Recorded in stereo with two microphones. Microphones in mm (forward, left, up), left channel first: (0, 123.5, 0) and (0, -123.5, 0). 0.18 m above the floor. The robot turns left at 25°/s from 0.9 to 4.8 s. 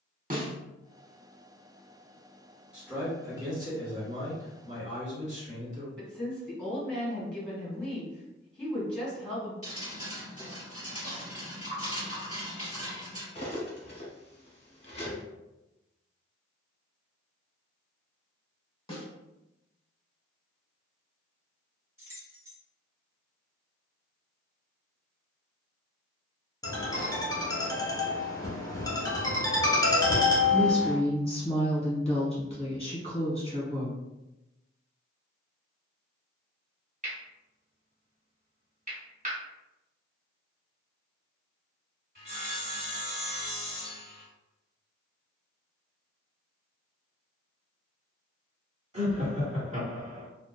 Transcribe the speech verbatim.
Stripe against it as I might, my eyes would strain through. But since the old man had given him leave, he would just help him. Mystery smiled indulgently as she closed her book.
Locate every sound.
0.3 s a snare drum: 35° right (ahead or behind), 0.6 m
2.7 s a man speaking: 5° right, 1.7 m; by 5.9 s 60° right, 1.7 m
6.0 s a woman speaking: 5° left (ahead or behind), 1.5 m
9.6 s dripping: 30° right (ahead or behind), 1.5 m
13.3 s cutlery clinking: 25° left (ahead or behind), 0.9 m
18.9 s a snare drum: 20° left (ahead or behind), 0.8 m
22.0 s keys jangling: 10° right (ahead or behind), 1.1 m
26.6 s a ringtone: 15° left (ahead or behind), 1.0 m
30.5 s a woman speaking: 25° left (ahead or behind), 1.4 m
37.0 s cutlery clinking: 30° right (ahead or behind), 1.1 m
42.1 s sawing: 35° right (ahead or behind), 1.8 m
48.9 s laughter: 25° right (ahead or behind), 1.5 m